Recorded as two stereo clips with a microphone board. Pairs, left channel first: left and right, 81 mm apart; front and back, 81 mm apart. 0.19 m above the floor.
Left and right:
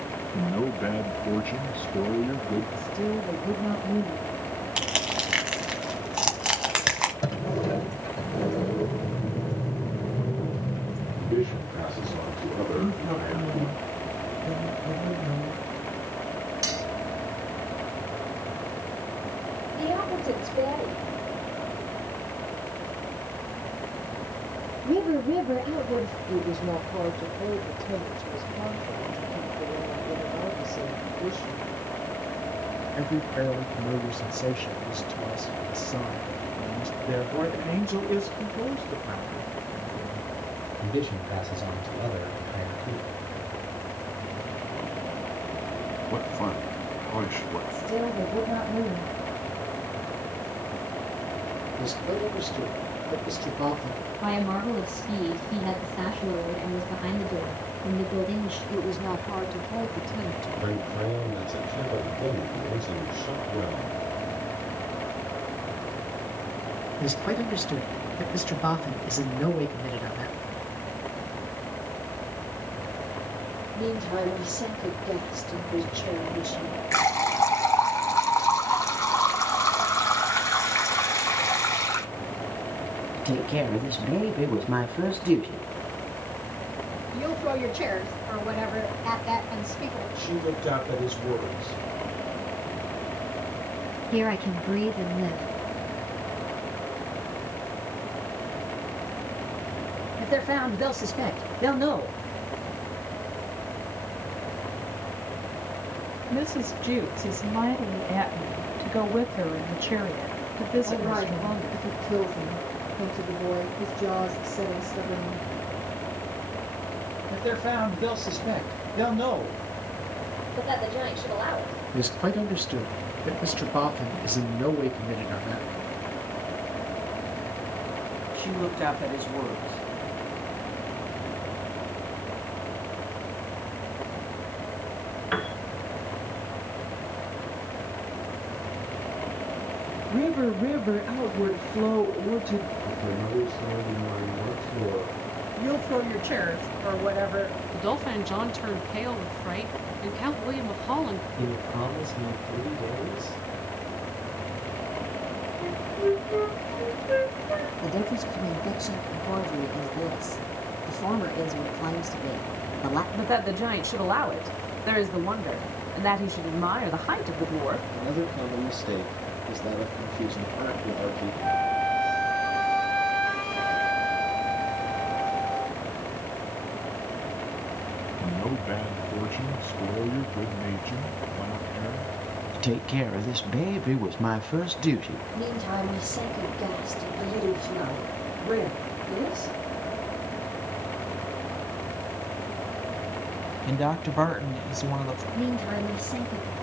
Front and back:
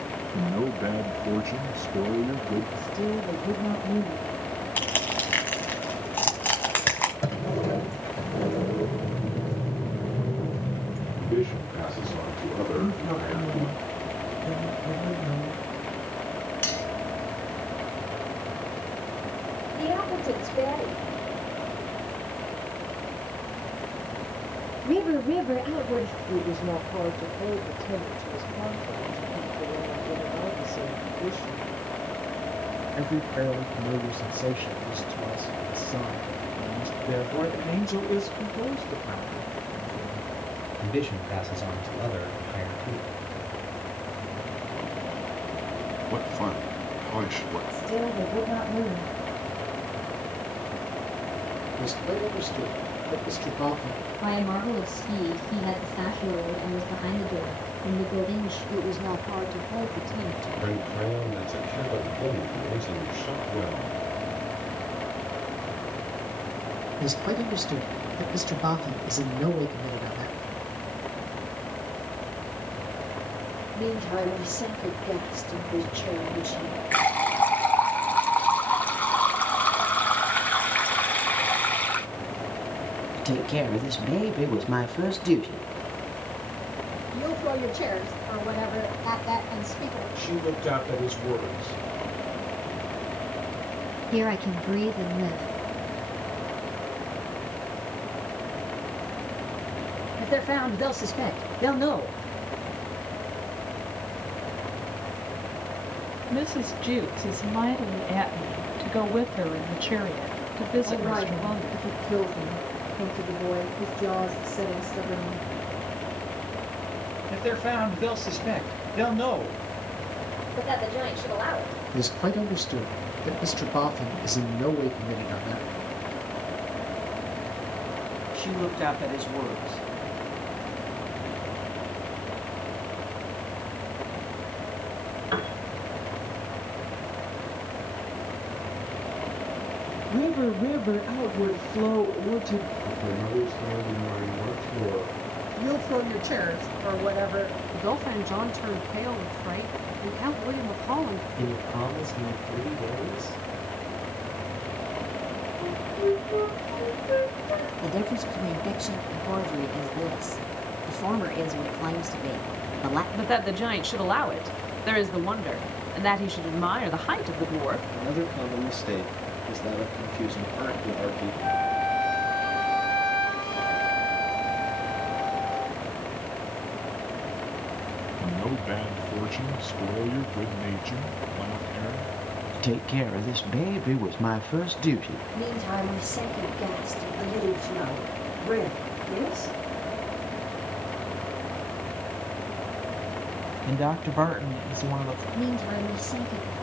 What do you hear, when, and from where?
0.3 s a man speaking: 155° left, 1.3 m
2.8 s a woman speaking: 10° left, 3 m
4.8 s crushing: 25° right, 1.3 m
7.2 s a sliding door: 50° left, 3 m
11.2 s a man speaking: 60° right, 6.5 m
12.8 s a woman speaking: 40° right, 6 m
16.6 s cutlery clinking: 55° right, 1.5 m
19.8 s a woman speaking: 70° right, 6.5 m
24.9 s a woman speaking: 90° right, 4 m
26.3 s a woman speaking: 50° right, 3.5 m
33.0 s a man speaking: 150° left, 1.0 m
37.0 s a man speaking: 35° right, 2.5 m
40.8 s a man speaking: 75° right, 5.5 m
46.1 s a man speaking: 95° left, 1.7 m
47.7 s a woman speaking: 80° right, 4.5 m
51.8 s a man speaking: 60° right, 6 m
54.2 s a woman speaking: 15° right, 4 m
58.7 s a woman speaking: 170° left, 2.5 m
60.6 s a man speaking: 75° right, 5 m
67.0 s a man speaking: 165° left, 2.5 m
73.7 s a woman speaking: 60° right, 5.5 m
76.9 s a running tap: 60° left, 0.9 m
83.2 s a woman speaking: 80° right, 1.6 m
87.1 s a woman speaking: 15° right, 2.5 m
90.2 s a woman speaking: 70° right, 6.5 m
94.1 s a woman speaking: 130° right, 1.4 m
100.2 s a man speaking: 45° right, 2.5 m
106.3 s a woman speaking: 115° right, 1.6 m
110.9 s a woman speaking: 65° right, 2.5 m
117.3 s a man speaking: 85° right, 4 m
120.5 s a woman speaking: 70° right, 7 m
121.9 s a man speaking: 25° right, 2 m
128.3 s a woman speaking: 120° right, 1.6 m
135.3 s a piano: 170° left, 1.1 m
140.1 s a woman speaking: 20° right, 3.5 m
142.8 s a man speaking: 85° right, 4.5 m
145.6 s a woman speaking: 145° right, 1.8 m
147.7 s a woman speaking: straight behind, 1.1 m
151.4 s a man speaking: 75° right, 7 m
155.6 s a flute: 10° right, 4 m
157.8 s a woman speaking: 95° left, 1.6 m
163.1 s a woman speaking: 90° right, 1.3 m
167.9 s a man speaking: 80° right, 2.5 m
171.4 s a flute: 5° left, 3 m
178.2 s a man speaking: 80° left, 1.1 m
182.5 s a woman speaking: 35° right, 1.0 m
185.3 s a woman speaking: 60° right, 6.5 m
187.2 s a woman speaking: 65° right, 7.5 m
193.7 s a woman speaking: straight behind, 1.0 m
195.3 s a woman speaking: 20° right, 3.5 m